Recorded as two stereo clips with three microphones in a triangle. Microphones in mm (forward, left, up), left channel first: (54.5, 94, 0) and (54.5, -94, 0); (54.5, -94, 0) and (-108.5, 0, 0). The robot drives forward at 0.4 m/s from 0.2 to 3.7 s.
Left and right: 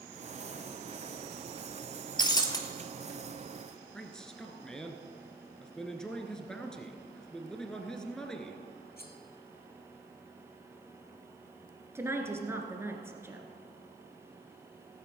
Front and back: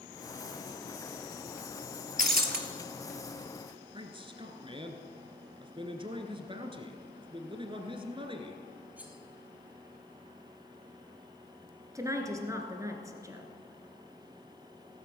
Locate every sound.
2.2 s breaking glass: 150° left, 1.2 m; by 2.6 s 155° left, 1.3 m
3.9 s a man speaking: 175° left, 1.3 m
9.0 s cutlery clinking: 70° left, 1.5 m
11.9 s a woman speaking: 155° right, 1.4 m